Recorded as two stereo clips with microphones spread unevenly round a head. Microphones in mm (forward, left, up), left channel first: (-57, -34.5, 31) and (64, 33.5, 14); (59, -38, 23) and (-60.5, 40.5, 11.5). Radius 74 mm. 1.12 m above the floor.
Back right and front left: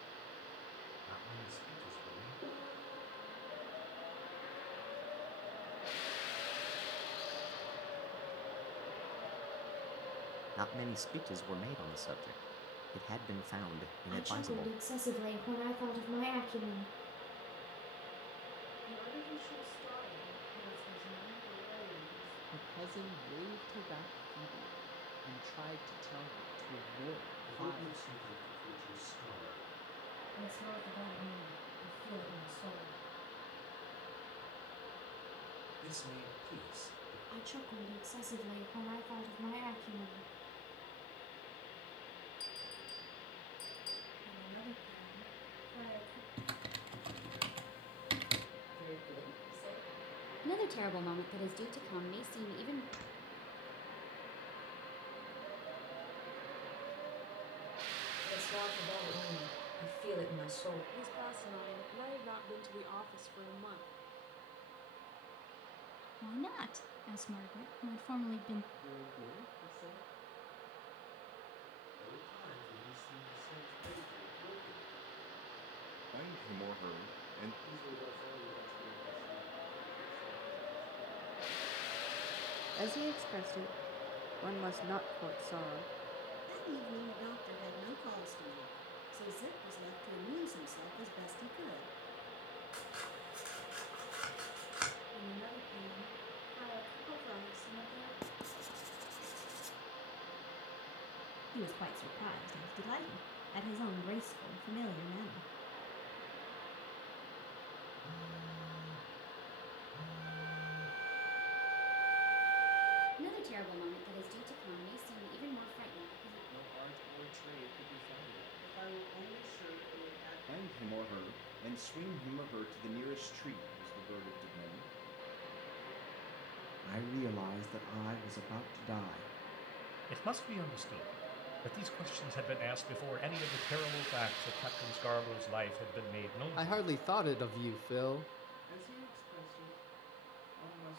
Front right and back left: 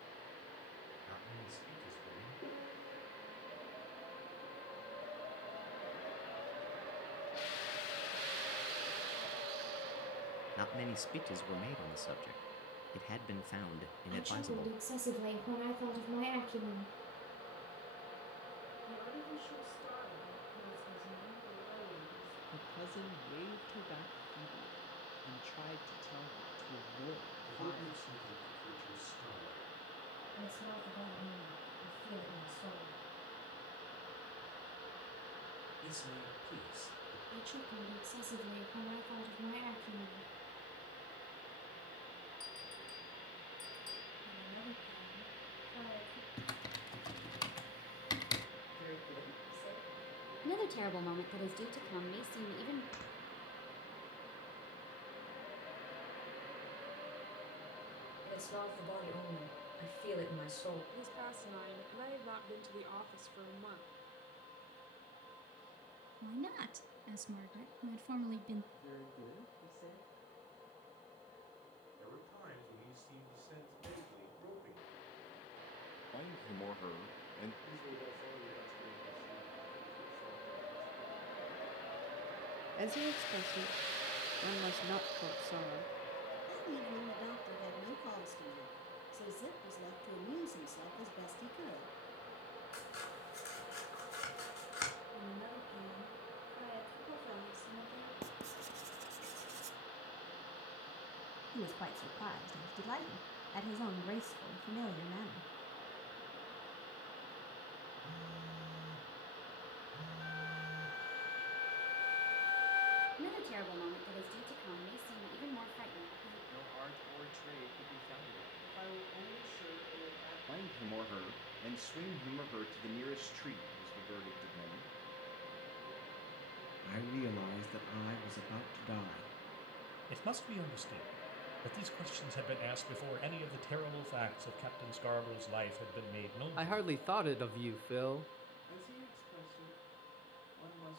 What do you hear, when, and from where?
1.1 s a man speaking: 20° right, 6 m
2.4 s a piano: 45° right, 8 m
10.6 s a man speaking: 25° right, 0.6 m
14.1 s a woman speaking: 95° left, 4 m
18.9 s a woman speaking: 85° right, 6 m
22.5 s a woman speaking: 15° right, 0.6 m
27.5 s a man speaking: 40° right, 7.5 m
30.4 s a woman speaking: 90° right, 6.5 m
35.8 s a man speaking: 25° left, 3.5 m
37.3 s a woman speaking: 95° left, 3 m
42.4 s a bell: 95° right, 1.9 m
44.2 s a woman speaking: 5° left, 4.5 m
46.4 s typing on a keyboard: 20° left, 0.9 m
48.7 s a woman speaking: 25° right, 5.5 m
50.4 s a woman speaking: 90° right, 0.8 m
52.9 s snoring: 35° left, 2.5 m
58.2 s a woman speaking: 65° right, 4 m
60.9 s a woman speaking: 90° left, 1.1 m
66.2 s a woman speaking: 125° left, 1.0 m
68.7 s a woman speaking: 25° right, 2 m
72.0 s a man speaking: 65° left, 4 m
73.8 s a gunshot: 50° left, 5 m
76.1 s a man speaking: 25° left, 1.0 m
77.6 s a man speaking: 15° left, 5 m
82.8 s a woman speaking: 100° left, 0.6 m
86.5 s a woman speaking: 15° left, 2 m
92.7 s scissors: 55° right, 3.5 m
95.1 s a woman speaking: 95° left, 3.5 m
98.2 s writing: 125° left, 0.6 m
101.5 s a woman speaking: 105° right, 1.2 m
108.0 s a phone buzzing: 110° left, 1.6 m
110.2 s a flute: 50° right, 8 m
113.2 s a woman speaking: 45° left, 3 m
116.5 s a man speaking: 65° left, 1.5 m
118.6 s a woman speaking: 45° left, 5 m
120.5 s a man speaking: 60° left, 1.1 m
126.8 s a man speaking: 35° right, 1.0 m
130.1 s a man speaking: 105° left, 1.2 m
136.6 s a man speaking: straight behind, 0.5 m
138.7 s a woman speaking: 20° left, 3 m